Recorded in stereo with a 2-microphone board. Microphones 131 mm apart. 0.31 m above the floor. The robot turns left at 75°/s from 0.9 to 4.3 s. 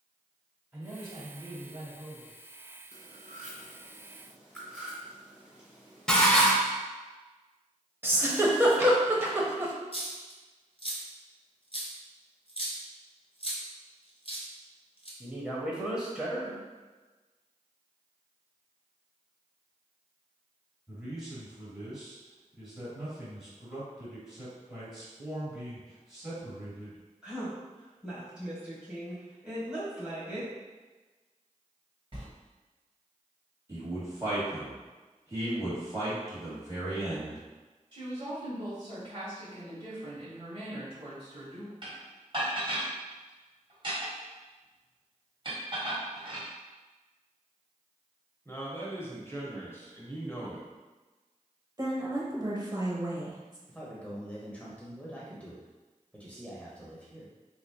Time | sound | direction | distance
0.7 | a man speaking | 25° right | 1.2 m
2.9 | cutlery clinking | 65° left (ahead or behind) | 1.9 m
6.1 | dishes clattering | 5° left (ahead or behind) | 0.7 m
8.0 | a giggle | 15° right (ahead or behind) | 0.7 m
9.9 | a dropped coin | 45° left (ahead or behind) | 1.0 m
15.2 | a man speaking | 5° right (ahead or behind) | 1.0 m
20.9 | a man speaking | 5° right (ahead or behind) | 1.7 m
27.2 | a woman speaking | 5° right (ahead or behind) | 1.8 m
32.1 | a sliding door | 45° right (ahead or behind) | 1.4 m
33.7 | a man speaking | 25° right (ahead or behind) | 2.0 m
37.9 | a woman speaking | 40° right (ahead or behind) | 1.6 m
41.8 | dishes clattering | 40° right (ahead or behind) | 1.2 m
48.5 | a man speaking | 20° left (ahead or behind) | 1.0 m
51.8 | a woman speaking | 30° right (ahead or behind) | 1.0 m
53.7 | a man speaking | 10° left (ahead or behind) | 0.9 m